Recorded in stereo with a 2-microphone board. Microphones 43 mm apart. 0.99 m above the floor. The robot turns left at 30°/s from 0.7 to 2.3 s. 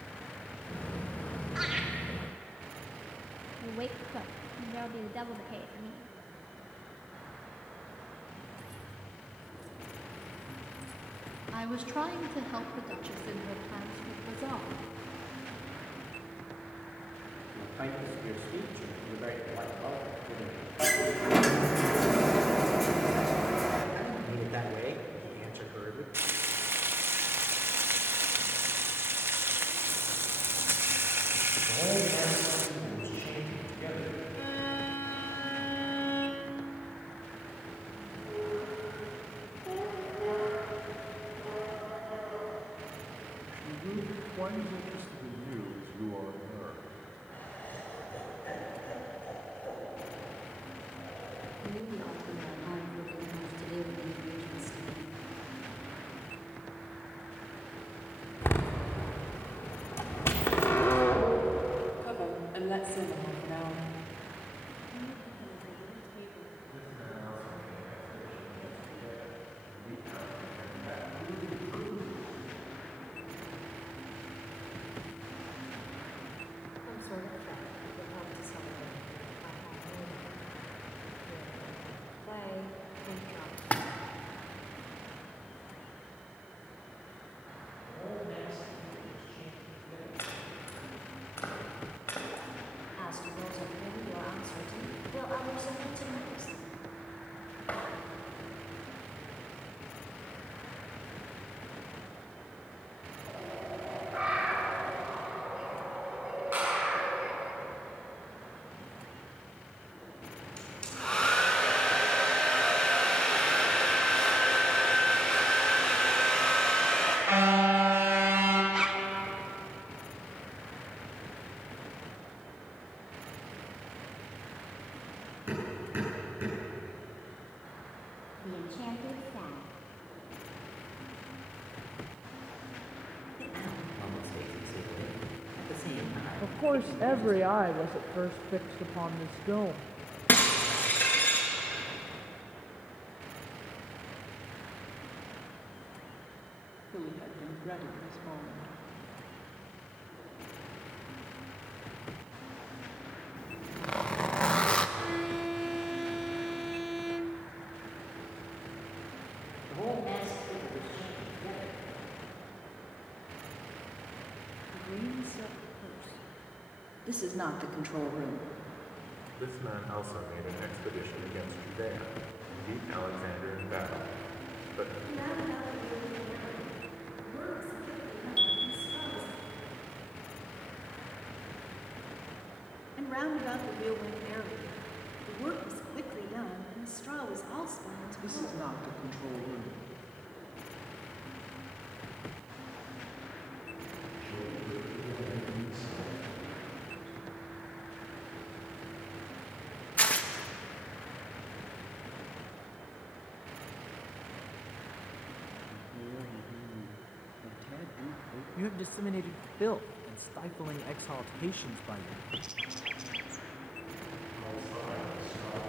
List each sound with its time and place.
1.6 s laughter: 10° right (ahead or behind), 2.5 m; by 1.9 s 20° right (ahead or behind), 2.5 m
3.6 s a woman speaking: 35° right (ahead or behind), 0.8 m
8.6 s keys jangling: 5° right (ahead or behind), 1.6 m
11.5 s a woman speaking: 30° right (ahead or behind), 1.9 m
17.5 s a man speaking: 65° right (ahead or behind), 2.5 m
20.8 s a sliding door: centre (ahead or behind), 2.5 m
23.9 s a man speaking: 65° right (ahead or behind), 2.5 m
26.1 s frying: 65° right (ahead or behind), 0.6 m
31.7 s a man speaking: 85° left, 5.5 m
34.4 s a violin: 65° left (ahead or behind), 1.8 m
37.9 s a squeak: 5° right (ahead or behind), 4 m
43.4 s a man speaking: 55° right (ahead or behind), 2 m
47.3 s laughter: 50° left (ahead or behind), 4.5 m
51.6 s a woman speaking: 10° right (ahead or behind), 3.5 m
58.4 s a door slam: 80° left, 1.9 m
62.0 s a woman speaking: 45° left (ahead or behind), 3 m
64.9 s a woman speaking: 80° left, 1.8 m
66.7 s a man speaking: 50° right (ahead or behind), 8.5 m
71.1 s a man speaking: 55° left (ahead or behind), 5 m
76.9 s a woman speaking: 65° left (ahead or behind), 3 m
83.6 s a splash: 40° left (ahead or behind), 1.7 m
87.9 s a man speaking: 25° left (ahead or behind), 6 m
90.2 s chopping: 80° left, 3.5 m
93.0 s a woman speaking: 25° left (ahead or behind), 4 m
97.7 s a door slam: 40° left (ahead or behind), 3.5 m
103.2 s a bird: 30° right (ahead or behind), 5.5 m
106.5 s a clap: 55° right (ahead or behind), 9.5 m
110.6 s a hair dryer: 20° left (ahead or behind), 4.5 m
117.3 s a car horn: 85° right, 3 m
118.7 s a zipper: 20° right (ahead or behind), 1.0 m
125.5 s hammering: 60° right (ahead or behind), 9.5 m
128.4 s a woman speaking: 45° left (ahead or behind), 1.5 m
133.4 s a man speaking: 60° left (ahead or behind), 3.5 m
136.4 s a woman speaking: 40° right (ahead or behind), 0.6 m
140.3 s breaking glass: 50° left (ahead or behind), 5 m
146.9 s a woman speaking: 25° left (ahead or behind), 2 m
153.4 s a zipper: 25° left (ahead or behind), 1.1 m
155.0 s a violin: 5° right (ahead or behind), 0.6 m
159.7 s a man speaking: 75° left (ahead or behind), 3 m
164.7 s a woman speaking: 55° left (ahead or behind), 1.7 m
167.1 s a woman speaking: 35° right (ahead or behind), 2 m
169.4 s a man speaking: 75° right (ahead or behind), 2.5 m
175.0 s a woman speaking: 65° right (ahead or behind), 8.5 m
178.4 s a chime: 20° left (ahead or behind), 2 m
183.0 s a woman speaking: 20° left (ahead or behind), 2.5 m
188.2 s a woman speaking: 35° right (ahead or behind), 2 m
194.1 s a man speaking: 15° left (ahead or behind), 7.5 m
200.0 s tearing paper: 35° left (ahead or behind), 1.2 m
205.7 s a man speaking: 40° right (ahead or behind), 1.3 m
208.6 s a man speaking: 45° left (ahead or behind), 0.5 m
212.3 s a bird: 20° right (ahead or behind), 0.6 m
214.4 s a man speaking: 40° right (ahead or behind), 10 m